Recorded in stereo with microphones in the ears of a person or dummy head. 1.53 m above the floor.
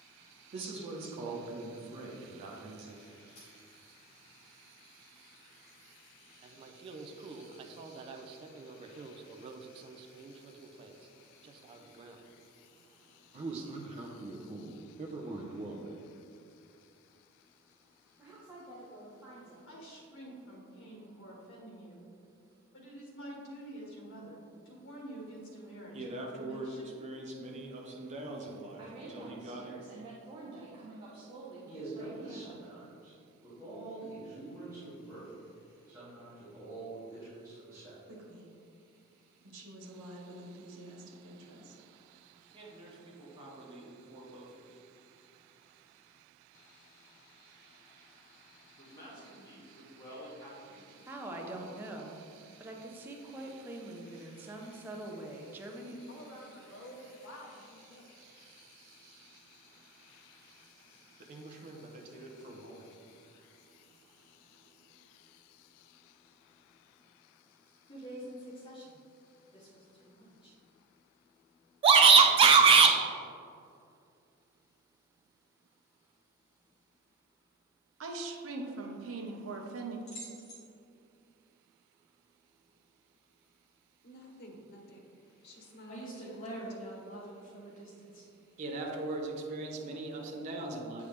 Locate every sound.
0.5 s a man speaking: 40° right (ahead or behind), 0.7 m
3.4 s a dropped coin: 35° left (ahead or behind), 1.2 m
6.4 s a man speaking: 30° right (ahead or behind), 0.5 m
13.3 s a man speaking: 35° right (ahead or behind), 0.8 m
18.2 s a woman speaking: 20° right (ahead or behind), 1.2 m
19.7 s a woman speaking: 75° left (ahead or behind), 1.8 m
25.9 s a man speaking: 40° right (ahead or behind), 1.2 m
28.8 s a woman speaking: 35° right (ahead or behind), 0.7 m
31.7 s a man speaking: 20° right (ahead or behind), 2 m
38.1 s a woman speaking: 85° right, 2 m
42.4 s a man speaking: 35° right (ahead or behind), 1.6 m
48.8 s a man speaking: 20° left (ahead or behind), 2.5 m
51.1 s a woman speaking: 10° right (ahead or behind), 0.8 m
56.1 s a woman speaking: 75° left (ahead or behind), 1.1 m
61.2 s a man speaking: 45° right (ahead or behind), 0.8 m
67.9 s a woman speaking: 25° left (ahead or behind), 1.3 m
71.8 s a shout: 35° right (ahead or behind), 0.6 m
78.0 s a woman speaking: 75° right (ahead or behind), 1.2 m
80.1 s keys jangling: 35° left (ahead or behind), 2 m
84.0 s a woman speaking: 65° left (ahead or behind), 1.1 m
85.9 s a woman speaking: 40° left (ahead or behind), 2.0 m
88.6 s a man speaking: 40° right (ahead or behind), 1.4 m